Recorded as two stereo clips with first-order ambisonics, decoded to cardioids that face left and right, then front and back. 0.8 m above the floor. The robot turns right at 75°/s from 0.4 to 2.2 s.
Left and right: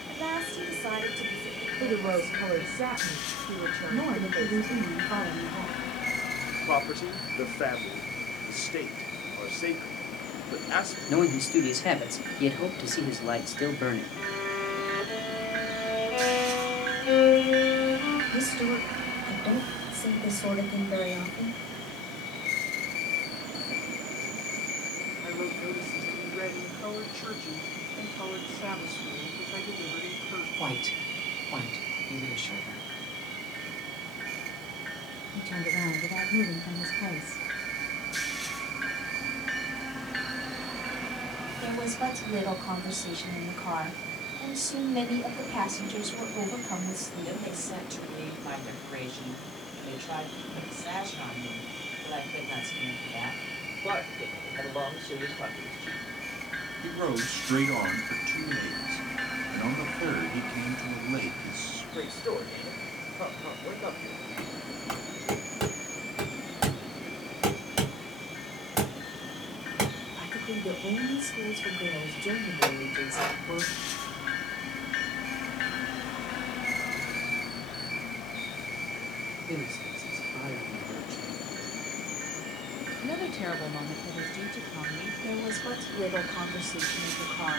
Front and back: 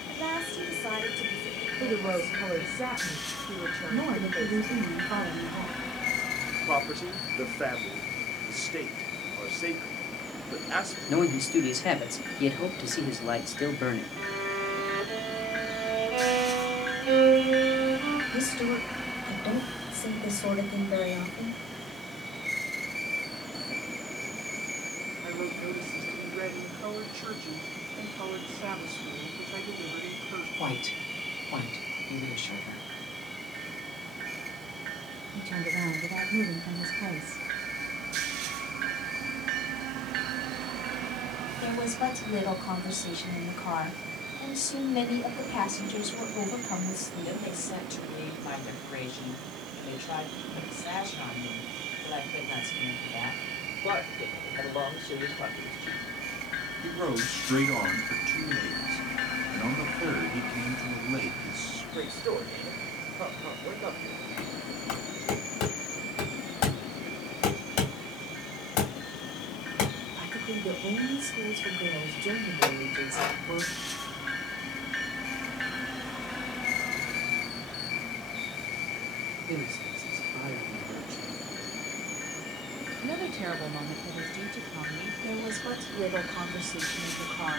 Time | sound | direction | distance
0.1 | a woman speaking | 140° right | 1.6 m
1.8 | a woman speaking | 130° right | 0.7 m
3.9 | a woman speaking | 145° right | 2 m
6.7 | a man speaking | 100° left | 0.9 m
11.1 | a man speaking | 50° left | 0.9 m
14.2 | a violin | 155° left | 1.1 m
18.3 | a woman speaking | 10° left | 3 m
25.2 | a woman speaking | 165° left | 1.6 m
30.6 | a woman speaking | straight ahead | 1.9 m
35.4 | a woman speaking | 145° left | 0.8 m
41.6 | a woman speaking | 15° right | 3 m
47.2 | a woman speaking | 15° right | 3 m
53.8 | a man speaking | straight ahead | 2.5 m
56.8 | a man speaking | 100° right | 1.1 m
61.9 | a man speaking | 165° left | 2 m
64.4 | knocking | 15° right | 3 m
70.2 | a woman speaking | 160° left | 2 m
72.6 | a clink | 30° right | 2 m
79.5 | a man speaking | 175° right | 2 m
83.0 | a woman speaking | 150° left | 0.6 m
85.2 | a woman speaking | 160° right | 1.5 m